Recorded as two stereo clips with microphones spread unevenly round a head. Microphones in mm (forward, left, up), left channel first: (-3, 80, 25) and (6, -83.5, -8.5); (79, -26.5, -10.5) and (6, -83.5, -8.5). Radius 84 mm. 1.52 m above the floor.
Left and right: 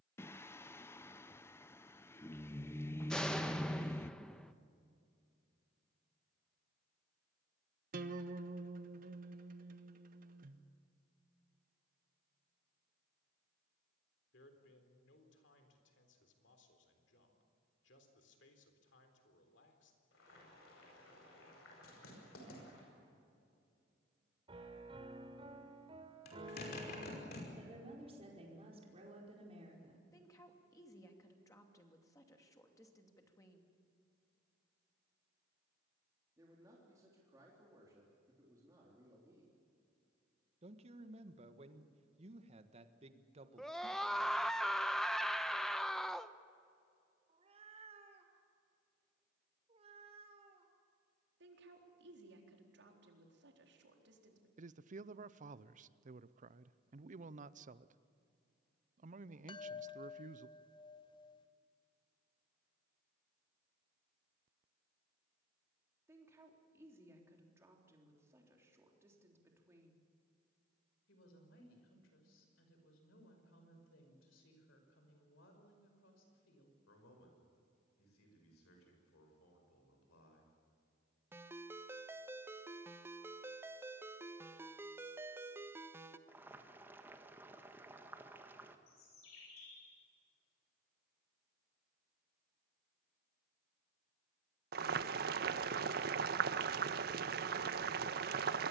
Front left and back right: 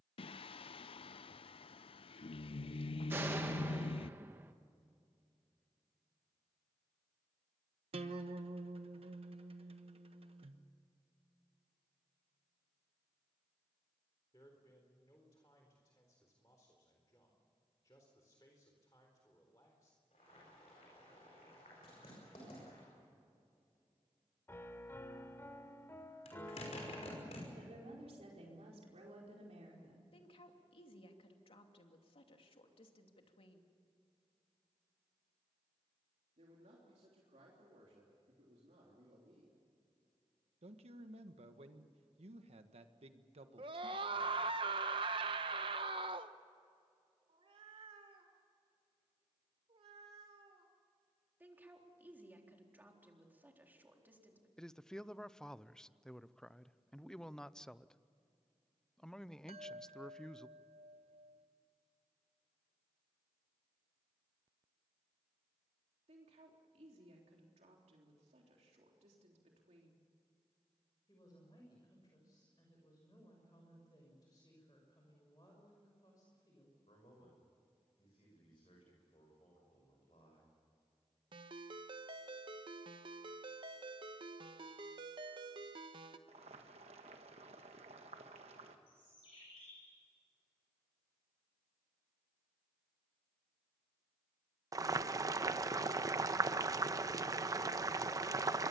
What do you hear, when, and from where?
0.2 s singing: 20° left, 0.5 m
3.1 s a door slam: 160° left, 0.8 m
7.9 s a guitar: 130° right, 1.3 m
14.3 s a man speaking: 110° left, 4 m
20.1 s boiling: 85° left, 8.5 m
21.8 s writing: 95° left, 6 m
24.5 s a piano: 20° right, 1.9 m
26.2 s a zipper: 60° left, 5.5 m
27.6 s a woman speaking: 145° right, 5 m
30.1 s a woman speaking: 20° left, 2.5 m
36.4 s a man speaking: 160° right, 3.5 m
40.6 s a man speaking: 140° right, 1.5 m
43.6 s a scream: 175° left, 0.9 m
47.3 s a cat meowing: 145° right, 2 m
51.4 s a woman speaking: 70° right, 4 m
54.6 s a man speaking: 45° right, 0.7 m
59.5 s a chime: 160° left, 0.5 m
66.1 s a woman speaking: 165° right, 3.5 m
71.1 s a woman speaking: 105° left, 6 m
76.9 s a man speaking: 95° left, 7.5 m
81.3 s a ringtone: 170° right, 0.9 m
86.3 s boiling: 170° right, 1.5 m
88.9 s a bird: 100° left, 8.5 m
94.7 s boiling: 110° right, 0.8 m